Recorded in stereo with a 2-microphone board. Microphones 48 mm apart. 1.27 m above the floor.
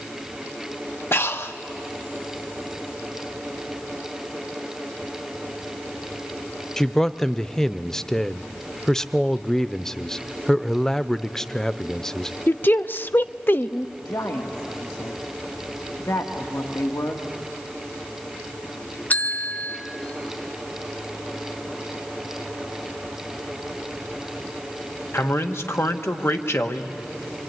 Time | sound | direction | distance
1.1 | breathing | 50° left (ahead or behind) | 0.8 m
6.8 | a man speaking | 10° left (ahead or behind) | 0.6 m
12.5 | a woman speaking | 40° left (ahead or behind) | 0.6 m
14.0 | a woman speaking | 75° left (ahead or behind) | 1.4 m
19.1 | a bell | 30° left (ahead or behind) | 0.7 m
25.1 | a man speaking | 55° left (ahead or behind) | 1.5 m